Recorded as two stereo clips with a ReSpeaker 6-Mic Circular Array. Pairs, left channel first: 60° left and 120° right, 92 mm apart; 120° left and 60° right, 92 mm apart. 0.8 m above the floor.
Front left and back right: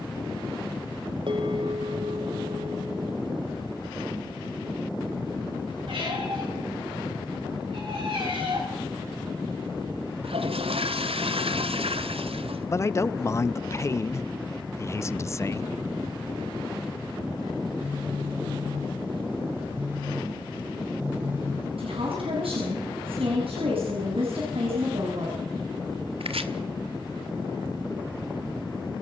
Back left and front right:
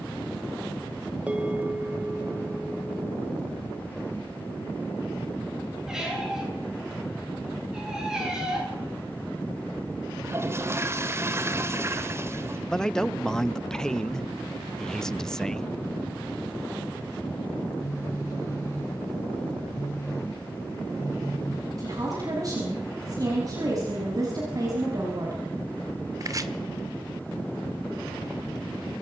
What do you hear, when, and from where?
1.3 s a bell: 135° right, 1.9 m
5.9 s a squeak: 145° right, 9.5 m
10.2 s a toilet flushing: 120° right, 1.5 m
12.7 s a man speaking: 40° left, 0.6 m
17.8 s a phone buzzing: 175° left, 6 m
21.8 s a woman speaking: 110° right, 6.5 m
26.2 s chopping: 110° right, 1.4 m